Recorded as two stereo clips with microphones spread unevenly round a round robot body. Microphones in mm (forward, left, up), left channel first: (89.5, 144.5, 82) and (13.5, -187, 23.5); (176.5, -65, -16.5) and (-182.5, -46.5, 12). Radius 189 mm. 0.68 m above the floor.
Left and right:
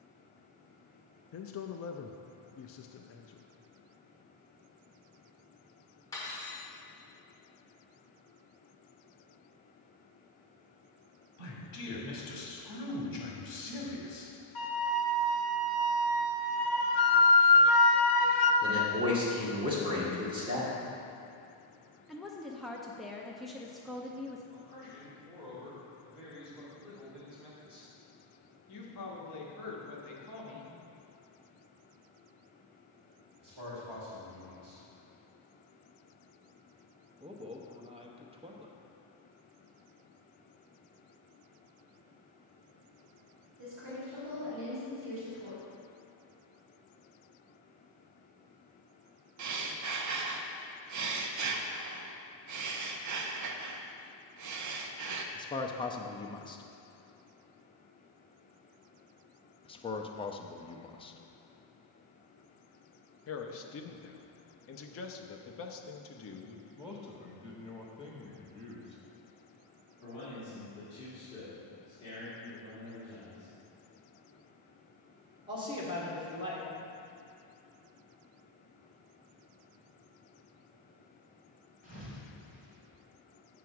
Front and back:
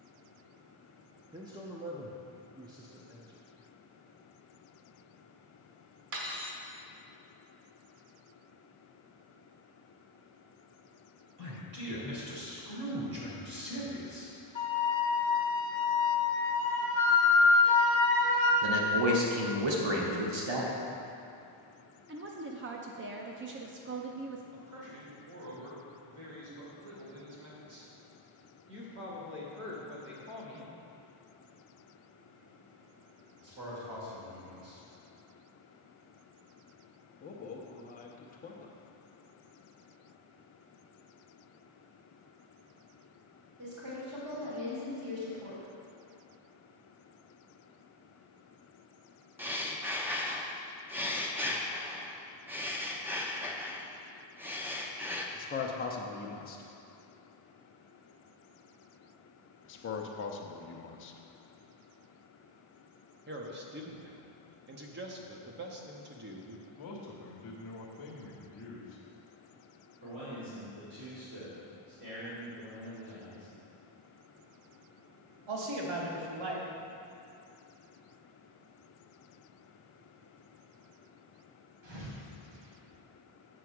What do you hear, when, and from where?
1.3 s a man speaking: 100° left, 0.5 m
6.1 s cutlery clinking: 160° left, 1.3 m
11.4 s a man speaking: 110° left, 2.5 m
14.6 s a flute: 60° left, 0.9 m
18.6 s a man speaking: 175° right, 1.6 m
22.1 s a woman speaking: 170° right, 0.6 m
24.5 s a man speaking: 175° left, 2.5 m
28.7 s a woman speaking: 115° left, 1.6 m
33.4 s a man speaking: 140° right, 2.5 m
37.2 s a man speaking: 50° right, 1.0 m
43.6 s a woman speaking: 135° right, 2.5 m
49.4 s breathing: 95° right, 0.7 m
55.4 s a man speaking: 5° right, 0.6 m
59.6 s a man speaking: 5° right, 0.6 m
63.3 s a man speaking: 120° left, 0.7 m
66.8 s a man speaking: straight ahead, 1.4 m
70.0 s a man speaking: 140° left, 2.5 m
75.5 s a man speaking: 175° right, 1.6 m
81.8 s a thud: 175° right, 2 m